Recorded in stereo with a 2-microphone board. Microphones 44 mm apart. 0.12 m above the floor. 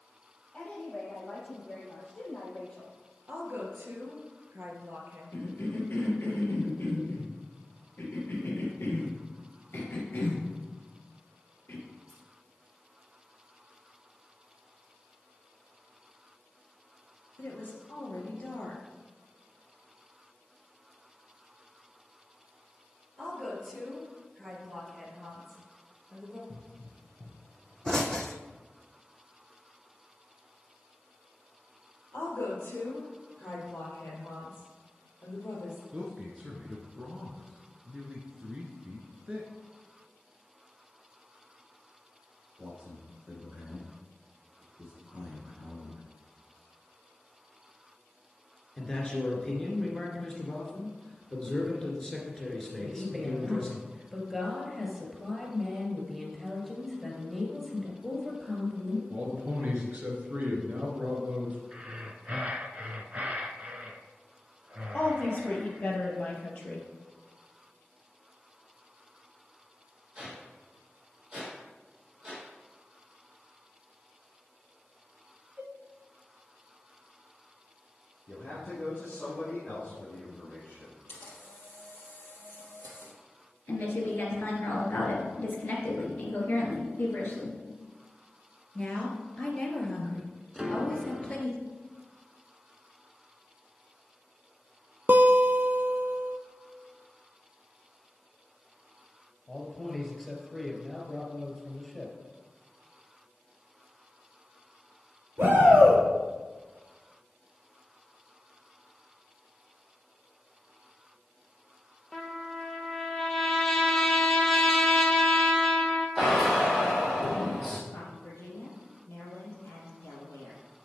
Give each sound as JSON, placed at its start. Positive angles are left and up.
{"t": 0.5, "sound": "a woman speaking", "side_deg": 20, "distance_m": 4.0}
{"t": 3.3, "sound": "a woman speaking", "side_deg": -55, "distance_m": 2.0}
{"t": 5.3, "sound": "a cough", "side_deg": 55, "distance_m": 3.0}
{"t": 12.1, "sound": "scissors", "side_deg": -25, "distance_m": 4.5}
{"t": 17.4, "sound": "a woman speaking", "side_deg": 55, "distance_m": 2.5}
{"t": 23.2, "sound": "a woman speaking", "side_deg": -10, "distance_m": 3.0}
{"t": 26.5, "sound": "a pop", "side_deg": 15, "distance_m": 1.1}
{"t": 32.1, "sound": "a woman speaking", "side_deg": 60, "distance_m": 3.5}
{"t": 35.9, "sound": "a man speaking", "side_deg": -25, "distance_m": 1.2}
{"t": 42.6, "sound": "a man speaking", "side_deg": -20, "distance_m": 4.0}
{"t": 48.8, "sound": "a man speaking", "side_deg": 20, "distance_m": 2.5}
{"t": 52.8, "sound": "a woman speaking", "side_deg": 0, "distance_m": 2.0}
{"t": 59.1, "sound": "a man speaking", "side_deg": -40, "distance_m": 2.0}
{"t": 61.7, "sound": "breathing", "side_deg": -35, "distance_m": 0.7}
{"t": 64.9, "sound": "a woman speaking", "side_deg": 35, "distance_m": 2.5}
{"t": 70.2, "sound": "a whoosh", "side_deg": -20, "distance_m": 4.5}
{"t": 75.6, "sound": "a cowbell", "side_deg": -30, "distance_m": 4.5}
{"t": 78.3, "sound": "a man speaking", "side_deg": 25, "distance_m": 3.0}
{"t": 81.1, "sound": "a camera shutter", "side_deg": 60, "distance_m": 3.0}
{"t": 83.7, "sound": "a woman speaking", "side_deg": 50, "distance_m": 2.5}
{"t": 88.8, "sound": "a woman speaking", "side_deg": 25, "distance_m": 1.9}
{"t": 90.5, "sound": "a piano", "side_deg": -20, "distance_m": 0.8}
{"t": 95.1, "sound": "a guitar", "side_deg": -50, "distance_m": 0.6}
{"t": 99.5, "sound": "a man speaking", "side_deg": 10, "distance_m": 2.0}
{"t": 105.4, "sound": "a shout", "side_deg": -50, "distance_m": 2.0}
{"t": 112.1, "sound": "a trumpet", "side_deg": 10, "distance_m": 1.2}
{"t": 116.2, "sound": "a drill", "side_deg": 5, "distance_m": 3.0}
{"t": 117.9, "sound": "a woman speaking", "side_deg": 65, "distance_m": 3.0}